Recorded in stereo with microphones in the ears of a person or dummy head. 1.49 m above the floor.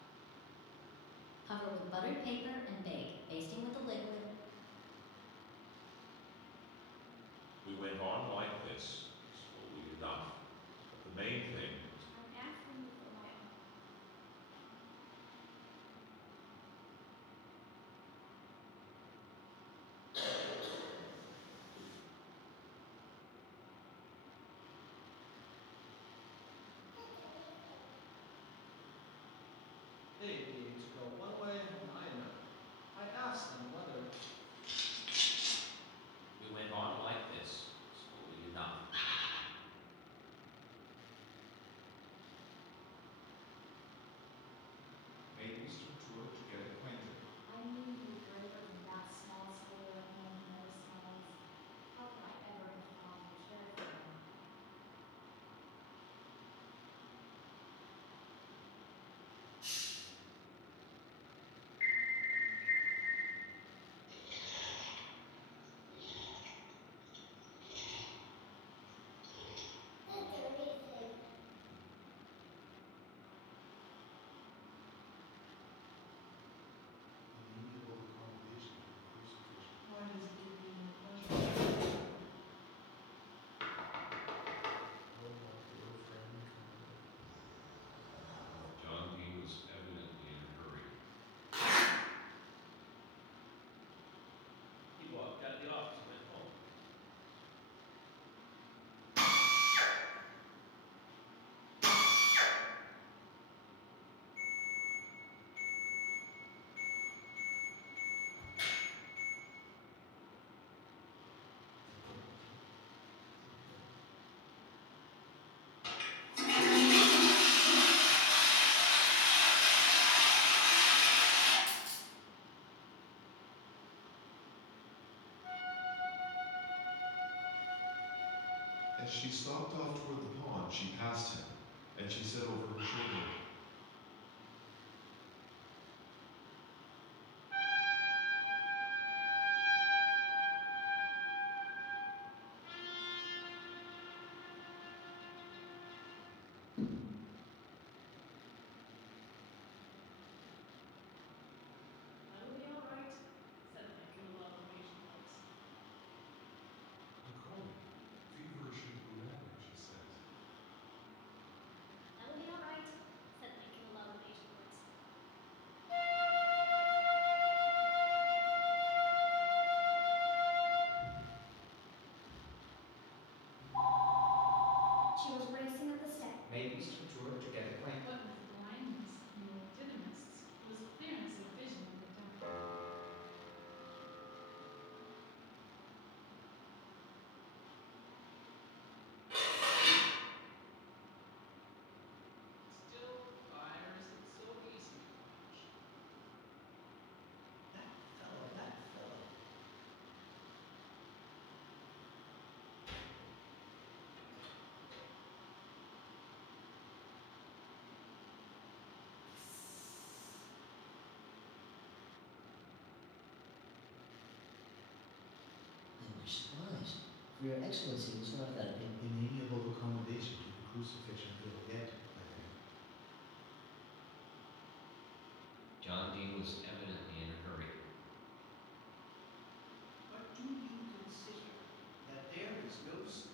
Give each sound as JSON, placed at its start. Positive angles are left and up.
{"t": 1.4, "sound": "a woman speaking", "side_deg": 70, "distance_m": 0.6}
{"t": 7.6, "sound": "a man speaking", "side_deg": 85, "distance_m": 0.8}
{"t": 12.1, "sound": "a woman speaking", "side_deg": -15, "distance_m": 0.8}
{"t": 20.1, "sound": "a cough", "side_deg": 45, "distance_m": 1.0}
{"t": 26.9, "sound": "a child speaking", "side_deg": 60, "distance_m": 1.5}
{"t": 30.2, "sound": "a man speaking", "side_deg": 20, "distance_m": 0.5}
{"t": 34.1, "sound": "a rattle", "side_deg": 10, "distance_m": 0.5}
{"t": 36.4, "sound": "a man speaking", "side_deg": 15, "distance_m": 0.6}
{"t": 38.9, "sound": "a bird", "side_deg": -20, "distance_m": 0.9}
{"t": 45.3, "sound": "a man speaking", "side_deg": 25, "distance_m": 1.4}
{"t": 47.5, "sound": "a woman speaking", "side_deg": 40, "distance_m": 0.9}
{"t": 53.8, "sound": "a clap", "side_deg": 25, "distance_m": 1.5}
{"t": 59.6, "sound": "a hiss", "side_deg": -20, "distance_m": 1.4}
{"t": 61.8, "sound": "an alarm", "side_deg": 30, "distance_m": 0.9}
{"t": 64.1, "sound": "chewing", "side_deg": -30, "distance_m": 1.5}
{"t": 70.1, "sound": "a child speaking", "side_deg": 60, "distance_m": 1.1}
{"t": 77.3, "sound": "a man speaking", "side_deg": -75, "distance_m": 0.8}
{"t": 79.8, "sound": "a woman speaking", "side_deg": 25, "distance_m": 1.1}
{"t": 81.2, "sound": "crumpling", "side_deg": 45, "distance_m": 0.9}
{"t": 83.6, "sound": "knocking", "side_deg": 40, "distance_m": 0.6}
{"t": 85.1, "sound": "a man speaking", "side_deg": 60, "distance_m": 0.7}
{"t": 87.2, "sound": "a whoosh", "side_deg": -40, "distance_m": 0.7}
{"t": 88.8, "sound": "a man speaking", "side_deg": 80, "distance_m": 1.0}
{"t": 91.5, "sound": "a zipper", "side_deg": -25, "distance_m": 0.5}
{"t": 95.0, "sound": "a man speaking", "side_deg": 40, "distance_m": 0.5}
{"t": 99.2, "sound": "a drill", "side_deg": -50, "distance_m": 0.6}
{"t": 104.4, "sound": "a ringtone", "side_deg": 20, "distance_m": 0.7}
{"t": 108.4, "sound": "a crack", "side_deg": 65, "distance_m": 0.9}
{"t": 111.8, "sound": "a drawer", "side_deg": -30, "distance_m": 1.0}
{"t": 115.8, "sound": "a toilet flushing", "side_deg": 20, "distance_m": 1.5}
{"t": 121.7, "sound": "a dropped coin", "side_deg": -40, "distance_m": 0.9}
{"t": 125.4, "sound": "a flute", "side_deg": 55, "distance_m": 0.7}
{"t": 129.0, "sound": "a man speaking", "side_deg": 50, "distance_m": 1.1}
{"t": 132.8, "sound": "a bird", "side_deg": -5, "distance_m": 0.7}
{"t": 137.5, "sound": "a trumpet", "side_deg": -5, "distance_m": 1.5}
{"t": 142.6, "sound": "a trumpet", "side_deg": 70, "distance_m": 0.5}
{"t": 146.8, "sound": "a thud", "side_deg": 5, "distance_m": 0.9}
{"t": 152.3, "sound": "a woman speaking", "side_deg": 25, "distance_m": 0.8}
{"t": 157.2, "sound": "a man speaking", "side_deg": 25, "distance_m": 1.3}
{"t": 162.2, "sound": "a woman speaking", "side_deg": 10, "distance_m": 0.8}
{"t": 165.9, "sound": "a flute", "side_deg": 35, "distance_m": 1.0}
{"t": 171.0, "sound": "breathing", "side_deg": -35, "distance_m": 0.7}
{"t": 173.6, "sound": "a phone ringing", "side_deg": 20, "distance_m": 1.4}
{"t": 175.2, "sound": "a woman speaking", "side_deg": 20, "distance_m": 1.5}
{"t": 176.5, "sound": "a man speaking", "side_deg": -20, "distance_m": 0.5}
{"t": 178.0, "sound": "a woman speaking", "side_deg": -35, "distance_m": 0.5}
{"t": 182.4, "sound": "a piano", "side_deg": -40, "distance_m": 1.1}
{"t": 189.3, "sound": "dishes clattering", "side_deg": -30, "distance_m": 0.6}
{"t": 192.7, "sound": "a woman speaking", "side_deg": -15, "distance_m": 1.0}
{"t": 197.7, "sound": "a man speaking", "side_deg": -70, "distance_m": 0.7}
{"t": 202.8, "sound": "a sliding door", "side_deg": 10, "distance_m": 1.4}
{"t": 209.3, "sound": "a hiss", "side_deg": 10, "distance_m": 1.4}
{"t": 216.0, "sound": "a man speaking", "side_deg": 0, "distance_m": 1.1}
{"t": 219.0, "sound": "a man speaking", "side_deg": 85, "distance_m": 1.3}
{"t": 225.8, "sound": "a man speaking", "side_deg": 35, "distance_m": 1.1}
{"t": 230.1, "sound": "a man speaking", "side_deg": -55, "distance_m": 0.9}